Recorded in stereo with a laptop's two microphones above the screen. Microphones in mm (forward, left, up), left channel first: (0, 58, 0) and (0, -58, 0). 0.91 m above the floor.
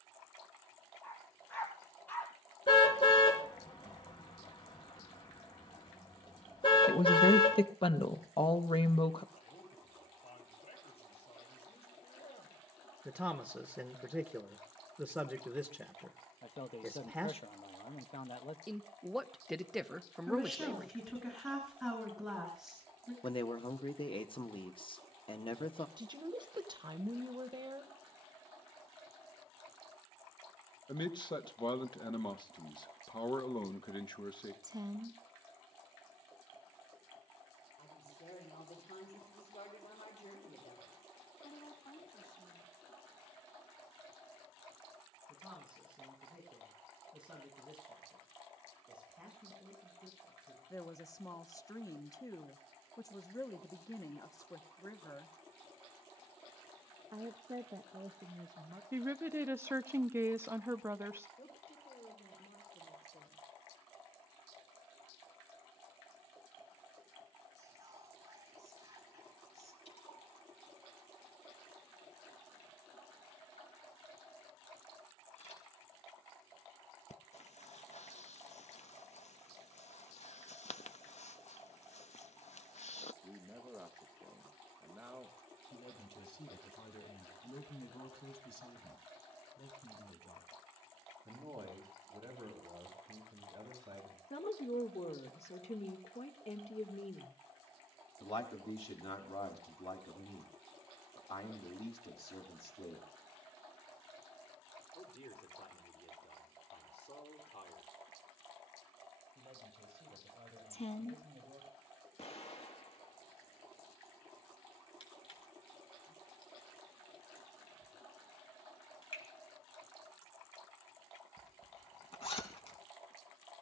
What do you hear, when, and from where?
1.0 s a dog barking: 15° left (ahead or behind), 9.5 m
2.7 s a car horn: 45° left (ahead or behind), 4.5 m
6.9 s a woman speaking: 50° left (ahead or behind), 1.0 m
9.3 s a man speaking: 75° left (ahead or behind), 4 m
13.1 s a man speaking: 10° right (ahead or behind), 0.8 m
16.4 s a man speaking: 60° left (ahead or behind), 0.8 m
18.7 s a man speaking: 5° right (ahead or behind), 1.0 m
20.3 s a woman speaking: 5° right (ahead or behind), 10 m
23.2 s a man speaking: 50° left (ahead or behind), 0.9 m
26.0 s a woman speaking: 40° right (ahead or behind), 1.0 m
30.9 s a man speaking: 40° left (ahead or behind), 1.3 m
34.6 s a woman speaking: 35° right (ahead or behind), 1.1 m
37.8 s a woman speaking: 85° left, 4.5 m
41.4 s a woman speaking: 65° left (ahead or behind), 4 m
45.3 s a man speaking: 10° right (ahead or behind), 9.5 m
50.7 s a woman speaking: 30° left (ahead or behind), 1.2 m
57.1 s a woman speaking: 35° right (ahead or behind), 0.8 m
58.9 s a woman speaking: 20° right (ahead or behind), 1.1 m
61.4 s a woman speaking: 65° left (ahead or behind), 4.5 m
67.6 s whispering: 30° right (ahead or behind), 5 m
69.8 s a splash: 60° left (ahead or behind), 6 m
75.3 s a camera shutter: 80° left, 5.5 m
77.1 s breathing: 75° left (ahead or behind), 0.5 m
83.2 s a man speaking: 10° right (ahead or behind), 1.2 m
85.7 s a man speaking: 65° left (ahead or behind), 4 m
91.2 s a man speaking: 35° right (ahead or behind), 6.5 m
94.3 s a woman speaking: 65° left (ahead or behind), 2 m
98.2 s a man speaking: 55° left (ahead or behind), 2.5 m
105.0 s a man speaking: 75° left (ahead or behind), 3 m
109.3 s a man speaking: 55° right (ahead or behind), 5 m
110.7 s a woman speaking: 65° left (ahead or behind), 1.0 m
112.2 s an explosion: 60° left (ahead or behind), 1.8 m
115.0 s crushing: 50° left (ahead or behind), 4.5 m
121.4 s a zipper: 60° left (ahead or behind), 3 m